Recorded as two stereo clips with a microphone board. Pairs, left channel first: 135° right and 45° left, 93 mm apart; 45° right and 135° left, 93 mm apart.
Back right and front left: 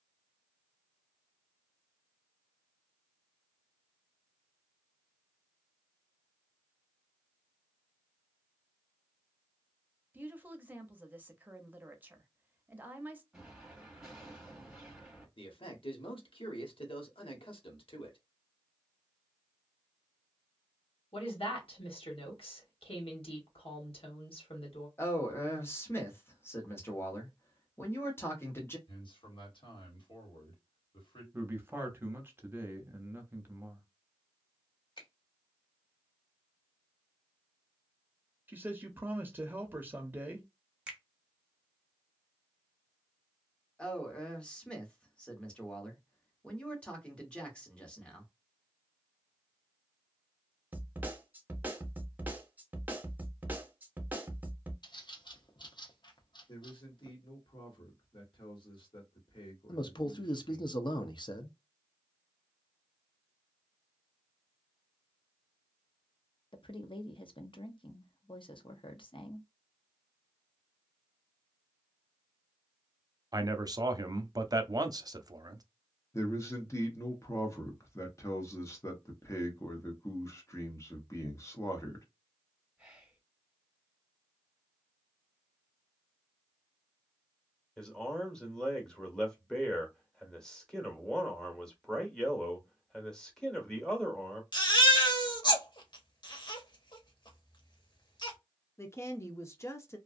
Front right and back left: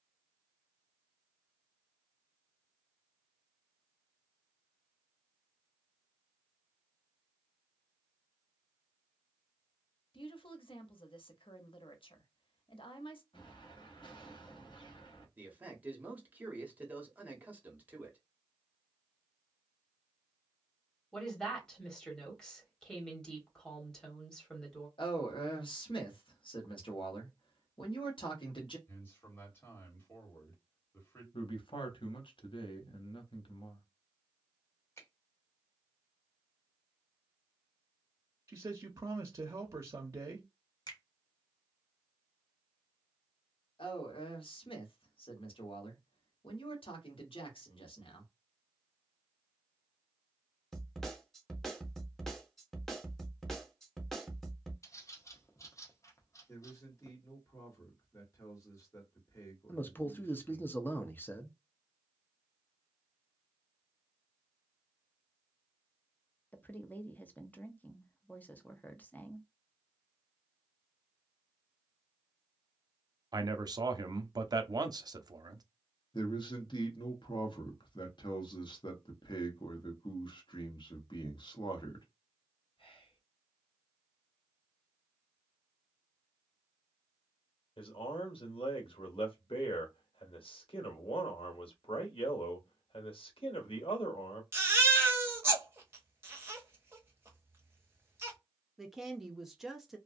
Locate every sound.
10.1 s a woman speaking: 25° right, 0.8 m
13.3 s an explosion: 35° right, 1.2 m
15.4 s a man speaking: 155° right, 1.1 m
21.1 s a woman speaking: 130° right, 1.4 m
25.0 s a man speaking: 70° right, 1.0 m
28.9 s a man speaking: 110° right, 1.7 m
31.3 s a man speaking: 20° right, 0.9 m
35.0 s a finger snap: 105° right, 1.8 m
38.5 s a man speaking: 100° left, 0.5 m
40.9 s a finger snap: 30° right, 0.8 m
43.8 s a man speaking: 55° right, 1.1 m
50.7 s a snare drum: 35° left, 0.8 m
54.8 s a bird: 100° right, 0.8 m
56.5 s a man speaking: 105° right, 1.5 m
59.7 s a man speaking: 110° right, 0.6 m
66.5 s a woman speaking: 115° right, 0.6 m
73.3 s a man speaking: 90° left, 0.5 m
76.1 s a man speaking: 80° right, 0.8 m
82.8 s whispering: 40° right, 1.5 m
87.8 s a man speaking: 55° right, 1.3 m
94.5 s a baby crying: 165° right, 1.0 m
98.8 s a woman speaking: 140° right, 0.6 m